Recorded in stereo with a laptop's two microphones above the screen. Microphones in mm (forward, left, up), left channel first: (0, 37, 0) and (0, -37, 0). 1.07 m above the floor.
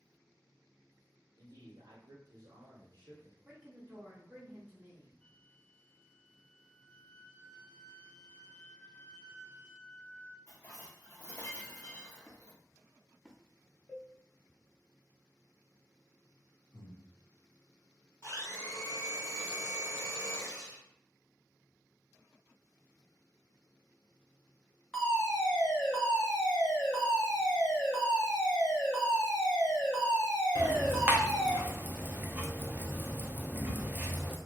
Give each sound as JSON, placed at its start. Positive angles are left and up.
{"t": 1.4, "sound": "a man speaking", "side_deg": -65, "distance_m": 0.7}
{"t": 3.5, "sound": "a woman speaking", "side_deg": -20, "distance_m": 0.7}
{"t": 5.2, "sound": "a flute", "side_deg": 20, "distance_m": 0.5}
{"t": 10.5, "sound": "dishes clattering", "side_deg": 50, "distance_m": 1.3}
{"t": 12.3, "sound": "a squeak", "side_deg": 5, "distance_m": 0.6}
{"t": 13.9, "sound": "a cowbell", "side_deg": 20, "distance_m": 0.5}
{"t": 16.7, "sound": "breathing", "side_deg": 80, "distance_m": 1.7}
{"t": 18.2, "sound": "a blender", "side_deg": 45, "distance_m": 1.3}
{"t": 24.9, "sound": "a fire alarm", "side_deg": 5, "distance_m": 1.2}
{"t": 30.6, "sound": "ticking", "side_deg": -30, "distance_m": 0.5}